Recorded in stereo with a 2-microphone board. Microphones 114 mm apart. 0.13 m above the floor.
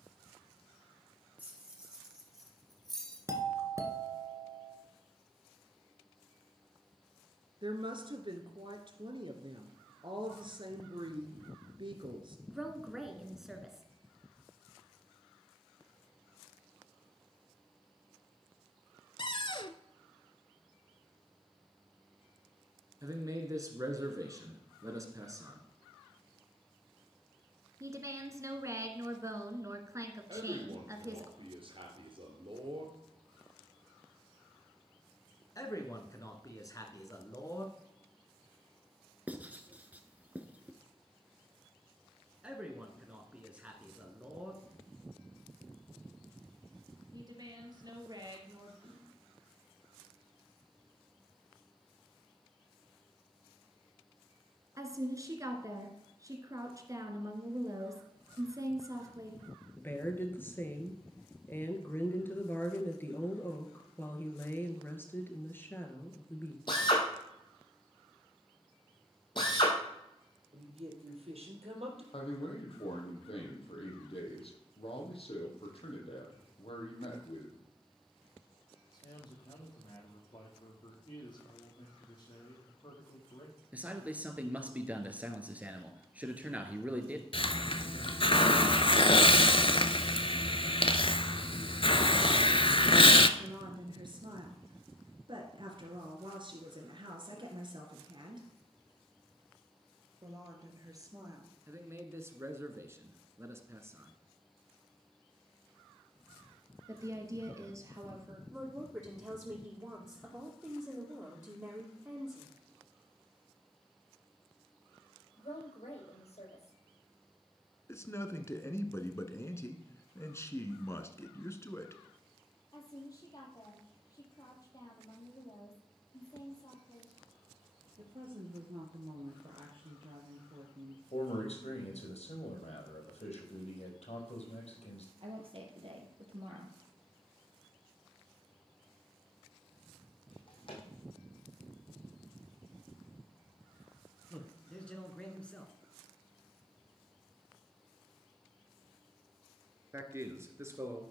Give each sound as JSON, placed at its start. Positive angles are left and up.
{"t": 1.4, "sound": "keys jangling", "side_deg": -15, "distance_m": 4.0}
{"t": 3.3, "sound": "a doorbell", "side_deg": -30, "distance_m": 1.8}
{"t": 7.6, "sound": "a woman speaking", "side_deg": -50, "distance_m": 1.5}
{"t": 12.5, "sound": "a woman speaking", "side_deg": -5, "distance_m": 1.8}
{"t": 19.2, "sound": "a cupboard door", "side_deg": 50, "distance_m": 0.7}
{"t": 23.0, "sound": "a man speaking", "side_deg": -30, "distance_m": 1.9}
{"t": 27.8, "sound": "a woman speaking", "side_deg": -30, "distance_m": 1.6}
{"t": 30.3, "sound": "a man speaking", "side_deg": -55, "distance_m": 2.5}
{"t": 35.5, "sound": "a man speaking", "side_deg": 30, "distance_m": 1.9}
{"t": 39.3, "sound": "writing", "side_deg": -15, "distance_m": 1.3}
{"t": 42.4, "sound": "a man speaking", "side_deg": -10, "distance_m": 1.6}
{"t": 47.1, "sound": "a woman speaking", "side_deg": -40, "distance_m": 3.0}
{"t": 48.8, "sound": "a snare drum", "side_deg": -55, "distance_m": 4.0}
{"t": 54.8, "sound": "a woman speaking", "side_deg": -30, "distance_m": 1.9}
{"t": 59.8, "sound": "a woman speaking", "side_deg": 20, "distance_m": 2.0}
{"t": 66.7, "sound": "a drill", "side_deg": 45, "distance_m": 4.5}
{"t": 70.5, "sound": "a woman speaking", "side_deg": -65, "distance_m": 3.5}
{"t": 72.1, "sound": "a man speaking", "side_deg": 55, "distance_m": 4.0}
{"t": 78.9, "sound": "a man speaking", "side_deg": 40, "distance_m": 5.0}
{"t": 83.7, "sound": "a man speaking", "side_deg": -15, "distance_m": 1.9}
{"t": 87.3, "sound": "a hiss", "side_deg": 55, "distance_m": 0.7}
{"t": 93.4, "sound": "a woman speaking", "side_deg": -45, "distance_m": 2.5}
{"t": 100.2, "sound": "a woman speaking", "side_deg": -30, "distance_m": 2.0}
{"t": 101.7, "sound": "a man speaking", "side_deg": -25, "distance_m": 1.3}
{"t": 106.9, "sound": "a woman speaking", "side_deg": -30, "distance_m": 2.5}
{"t": 108.5, "sound": "a woman speaking", "side_deg": -20, "distance_m": 4.0}
{"t": 115.4, "sound": "a woman speaking", "side_deg": 70, "distance_m": 5.0}
{"t": 117.9, "sound": "a man speaking", "side_deg": 25, "distance_m": 1.3}
{"t": 122.7, "sound": "a woman speaking", "side_deg": 30, "distance_m": 4.0}
{"t": 128.0, "sound": "a woman speaking", "side_deg": -55, "distance_m": 2.5}
{"t": 131.1, "sound": "a man speaking", "side_deg": 75, "distance_m": 4.0}
{"t": 135.2, "sound": "a woman speaking", "side_deg": -55, "distance_m": 3.5}
{"t": 140.3, "sound": "a drawer", "side_deg": 50, "distance_m": 4.0}
{"t": 144.3, "sound": "a man speaking", "side_deg": 10, "distance_m": 2.0}
{"t": 149.9, "sound": "a man speaking", "side_deg": -25, "distance_m": 1.9}